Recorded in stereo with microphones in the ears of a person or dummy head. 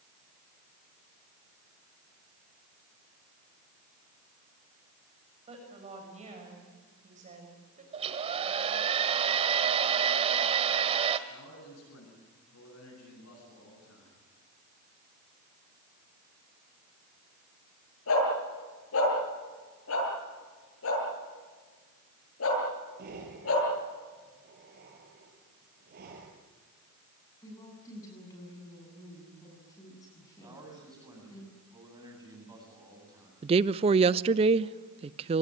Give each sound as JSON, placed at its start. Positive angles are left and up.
{"t": 5.5, "sound": "a woman speaking", "side_deg": -25, "distance_m": 7.5}
{"t": 7.9, "sound": "a hair dryer", "side_deg": -35, "distance_m": 1.5}
{"t": 11.3, "sound": "a man speaking", "side_deg": 85, "distance_m": 9.0}
{"t": 18.1, "sound": "a dog barking", "side_deg": 75, "distance_m": 9.5}
{"t": 23.0, "sound": "breathing", "side_deg": -55, "distance_m": 6.5}
{"t": 27.4, "sound": "a woman speaking", "side_deg": 15, "distance_m": 9.5}
{"t": 30.4, "sound": "a man speaking", "side_deg": -15, "distance_m": 8.0}
{"t": 33.4, "sound": "a woman speaking", "side_deg": -30, "distance_m": 0.6}